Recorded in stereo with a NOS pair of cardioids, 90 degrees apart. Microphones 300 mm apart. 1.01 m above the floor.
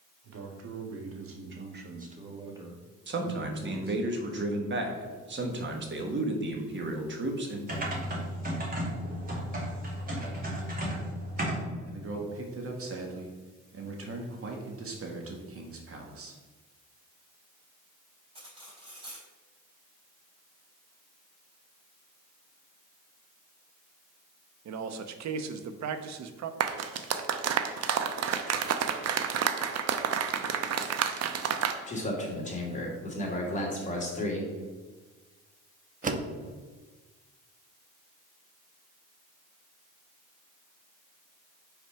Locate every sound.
0.2 s a man speaking: 65° right, 2.5 m; by 4.1 s 20° left, 2 m
3.1 s a man speaking: 40° right, 1.6 m
7.7 s typing on a keyboard: 30° right, 2.5 m
11.9 s a man speaking: 50° right, 1.8 m
18.4 s cutlery clinking: 15° right, 3.5 m
24.6 s a man speaking: 65° right, 0.9 m
26.6 s a clap: 55° right, 0.8 m
31.9 s a man speaking: 25° left, 2.5 m
36.0 s a door slam: 25° right, 1.0 m